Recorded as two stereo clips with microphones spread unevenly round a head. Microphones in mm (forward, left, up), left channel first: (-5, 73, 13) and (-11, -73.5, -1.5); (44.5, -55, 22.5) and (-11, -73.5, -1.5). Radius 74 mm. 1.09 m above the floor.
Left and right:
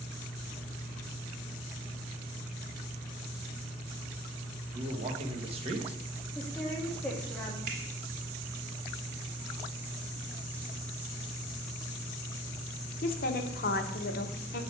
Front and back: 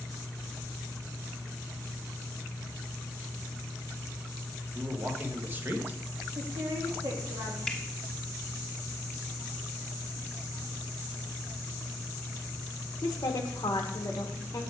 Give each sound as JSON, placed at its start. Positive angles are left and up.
{"t": 4.7, "sound": "a man speaking", "azimuth_deg": -135, "distance_m": 1.2}
{"t": 6.3, "sound": "a woman speaking", "azimuth_deg": 175, "distance_m": 2.5}
{"t": 7.7, "sound": "a finger snap", "azimuth_deg": -65, "distance_m": 2.0}
{"t": 13.0, "sound": "a woman speaking", "azimuth_deg": 80, "distance_m": 0.9}